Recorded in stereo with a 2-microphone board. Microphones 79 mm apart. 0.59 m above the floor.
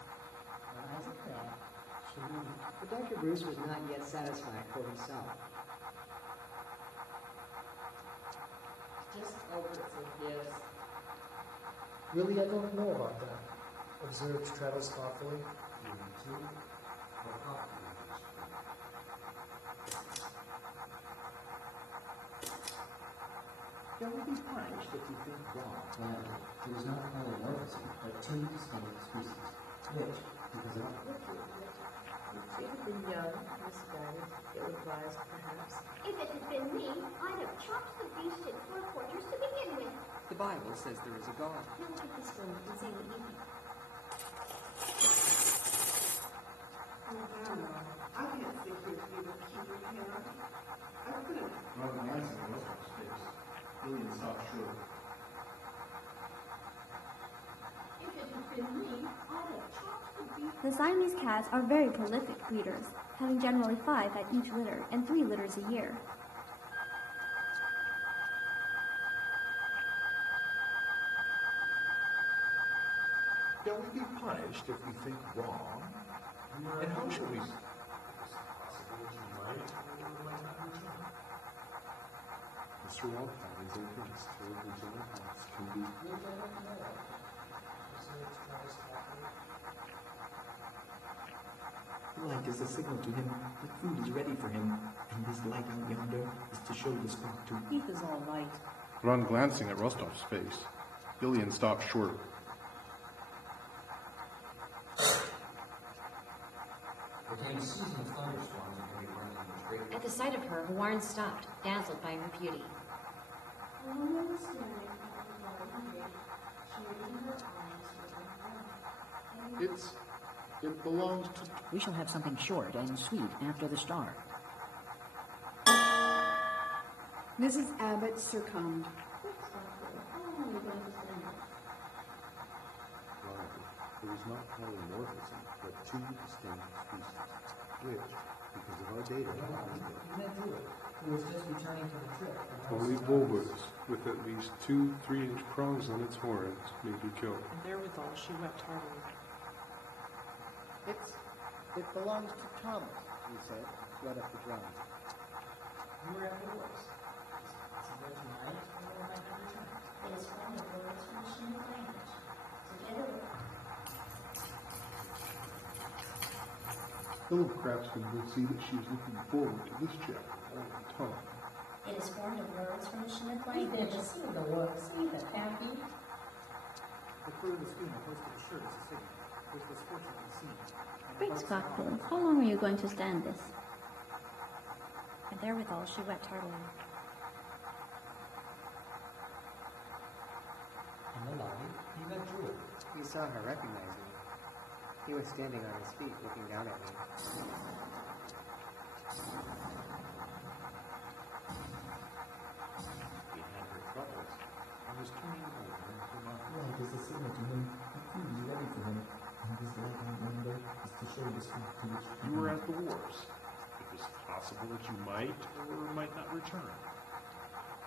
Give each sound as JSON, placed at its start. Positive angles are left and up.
{"t": 0.7, "sound": "a woman speaking", "side_deg": 30, "distance_m": 3.5}
{"t": 2.8, "sound": "a man speaking", "side_deg": 15, "distance_m": 1.4}
{"t": 9.1, "sound": "a woman speaking", "side_deg": -80, "distance_m": 4.0}
{"t": 12.1, "sound": "a man speaking", "side_deg": -45, "distance_m": 1.7}
{"t": 15.8, "sound": "a man speaking", "side_deg": 80, "distance_m": 5.0}
{"t": 19.9, "sound": "a camera shutter", "side_deg": 0, "distance_m": 2.0}
{"t": 24.0, "sound": "a man speaking", "side_deg": -20, "distance_m": 1.6}
{"t": 26.0, "sound": "a man speaking", "side_deg": 55, "distance_m": 4.5}
{"t": 31.0, "sound": "a woman speaking", "side_deg": 70, "distance_m": 3.0}
{"t": 32.5, "sound": "a woman speaking", "side_deg": -40, "distance_m": 1.7}
{"t": 36.0, "sound": "a woman speaking", "side_deg": 20, "distance_m": 1.5}
{"t": 40.3, "sound": "a woman speaking", "side_deg": 10, "distance_m": 1.1}
{"t": 41.8, "sound": "a woman speaking", "side_deg": 15, "distance_m": 1.6}
{"t": 44.1, "sound": "a dropped coin", "side_deg": 25, "distance_m": 0.5}
{"t": 47.1, "sound": "a woman speaking", "side_deg": -20, "distance_m": 5.0}
{"t": 51.7, "sound": "a man speaking", "side_deg": -15, "distance_m": 4.5}
{"t": 58.0, "sound": "a woman speaking", "side_deg": -55, "distance_m": 6.5}
{"t": 60.6, "sound": "a woman speaking", "side_deg": 30, "distance_m": 0.7}
{"t": 66.7, "sound": "a flute", "side_deg": 15, "distance_m": 2.0}
{"t": 73.7, "sound": "a man speaking", "side_deg": -5, "distance_m": 1.4}
{"t": 76.5, "sound": "a man speaking", "side_deg": -80, "distance_m": 5.5}
{"t": 82.8, "sound": "a man speaking", "side_deg": 30, "distance_m": 1.3}
{"t": 86.0, "sound": "a man speaking", "side_deg": 55, "distance_m": 3.5}
{"t": 92.2, "sound": "a man speaking", "side_deg": 10, "distance_m": 1.6}
{"t": 97.7, "sound": "a woman speaking", "side_deg": -35, "distance_m": 1.3}
{"t": 99.0, "sound": "a man speaking", "side_deg": -20, "distance_m": 0.6}
{"t": 105.0, "sound": "breathing", "side_deg": -75, "distance_m": 1.5}
{"t": 107.3, "sound": "a man speaking", "side_deg": -65, "distance_m": 5.0}
{"t": 109.9, "sound": "a woman speaking", "side_deg": 5, "distance_m": 1.7}
{"t": 113.8, "sound": "a woman speaking", "side_deg": 50, "distance_m": 6.5}
{"t": 119.6, "sound": "a man speaking", "side_deg": 5, "distance_m": 1.3}
{"t": 121.7, "sound": "a man speaking", "side_deg": -25, "distance_m": 0.6}
{"t": 125.7, "sound": "a bell", "side_deg": 10, "distance_m": 0.7}
{"t": 127.4, "sound": "a woman speaking", "side_deg": -25, "distance_m": 0.9}
{"t": 129.2, "sound": "a woman speaking", "side_deg": 55, "distance_m": 2.5}
{"t": 133.2, "sound": "a man speaking", "side_deg": -50, "distance_m": 1.0}
{"t": 139.3, "sound": "a man speaking", "side_deg": 30, "distance_m": 6.0}
{"t": 142.7, "sound": "a man speaking", "side_deg": 20, "distance_m": 0.9}
{"t": 147.5, "sound": "a woman speaking", "side_deg": -5, "distance_m": 1.0}
{"t": 150.9, "sound": "a man speaking", "side_deg": -20, "distance_m": 0.9}
{"t": 156.0, "sound": "a man speaking", "side_deg": -60, "distance_m": 4.0}
{"t": 160.0, "sound": "a woman speaking", "side_deg": 65, "distance_m": 7.5}
{"t": 163.3, "sound": "keys jangling", "side_deg": -20, "distance_m": 3.5}
{"t": 167.3, "sound": "a man speaking", "side_deg": -20, "distance_m": 1.1}
{"t": 171.8, "sound": "a woman speaking", "side_deg": -5, "distance_m": 3.0}
{"t": 173.5, "sound": "a woman speaking", "side_deg": 45, "distance_m": 3.0}
{"t": 177.3, "sound": "a man speaking", "side_deg": 40, "distance_m": 1.6}
{"t": 181.2, "sound": "a woman speaking", "side_deg": -5, "distance_m": 0.7}
{"t": 185.3, "sound": "a woman speaking", "side_deg": -25, "distance_m": 0.6}
{"t": 191.1, "sound": "a man speaking", "side_deg": -15, "distance_m": 3.0}
{"t": 192.9, "sound": "a man speaking", "side_deg": -40, "distance_m": 1.0}
{"t": 197.2, "sound": "an explosion", "side_deg": -65, "distance_m": 1.7}
{"t": 203.3, "sound": "a man speaking", "side_deg": -10, "distance_m": 1.4}
{"t": 206.5, "sound": "a man speaking", "side_deg": 75, "distance_m": 2.0}
{"t": 212.2, "sound": "a man speaking", "side_deg": -15, "distance_m": 0.8}